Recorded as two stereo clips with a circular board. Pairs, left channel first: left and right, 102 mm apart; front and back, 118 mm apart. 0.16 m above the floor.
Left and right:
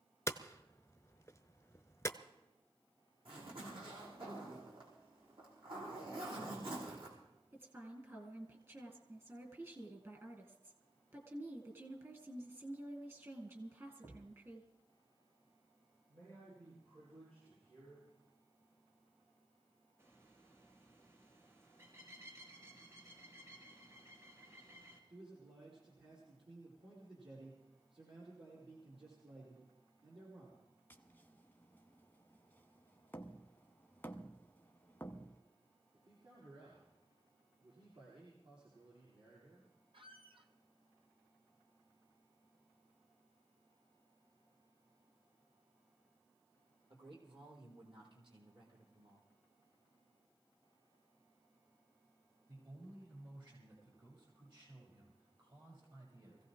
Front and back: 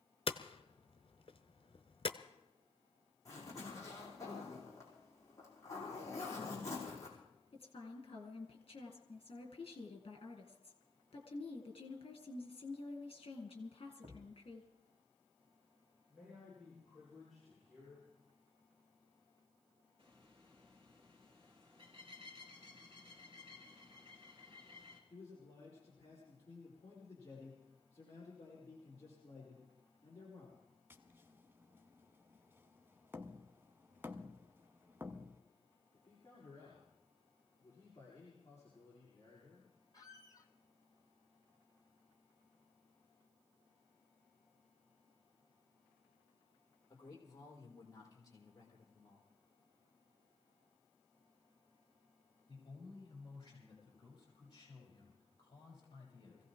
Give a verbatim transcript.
Its fine color and picturesqueness are appreciated by artists, but to me the juniper seems a singularly strange and taciturn tree. May I be privileged to hear it? He was obliged to pass between the point of the jetty, surmounted by a beacon just lighted, and their rock. If he found her out, would he by any possibility marry her? A great volume would not contain the record of them all. The only emotion that the ghost could show him, caused by the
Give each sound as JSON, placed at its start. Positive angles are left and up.
{"t": 0.3, "sound": "hammering", "azimuth_deg": 30, "distance_m": 0.8}
{"t": 3.2, "sound": "a zipper", "azimuth_deg": -65, "distance_m": 5.0}
{"t": 7.5, "sound": "a woman speaking", "azimuth_deg": -30, "distance_m": 3.0}
{"t": 14.0, "sound": "a thud", "azimuth_deg": -145, "distance_m": 4.0}
{"t": 16.1, "sound": "a man speaking", "azimuth_deg": -90, "distance_m": 9.5}
{"t": 20.0, "sound": "a bird", "azimuth_deg": -150, "distance_m": 3.5}
{"t": 25.1, "sound": "a man speaking", "azimuth_deg": -60, "distance_m": 5.0}
{"t": 30.9, "sound": "tapping", "azimuth_deg": 135, "distance_m": 0.8}
{"t": 35.9, "sound": "a man speaking", "azimuth_deg": -65, "distance_m": 6.5}
{"t": 39.9, "sound": "a squeak", "azimuth_deg": -60, "distance_m": 1.3}
{"t": 46.9, "sound": "a man speaking", "azimuth_deg": -55, "distance_m": 5.0}
{"t": 52.5, "sound": "a man speaking", "azimuth_deg": -50, "distance_m": 6.0}